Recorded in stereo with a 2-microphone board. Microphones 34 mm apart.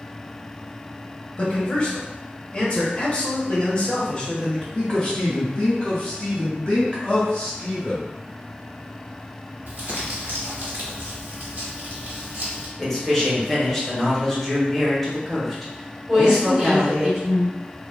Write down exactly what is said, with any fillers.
But conversely, ants are absolutely unselfish with them. Think of Stephen, think of Stephen, think of Stephen. Its fishing finished, the Nautilus drew nearer to the coast. This locality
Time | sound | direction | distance
1.4 | a man speaking | 30° left (ahead or behind) | 0.9 m
4.8 | a man speaking | 30° left (ahead or behind) | 1.4 m
9.7 | crumpling | 50° right (ahead or behind) | 1.0 m
12.8 | a man speaking | 5° left (ahead or behind) | 1.0 m
16.1 | a woman speaking | 25° right (ahead or behind) | 1.4 m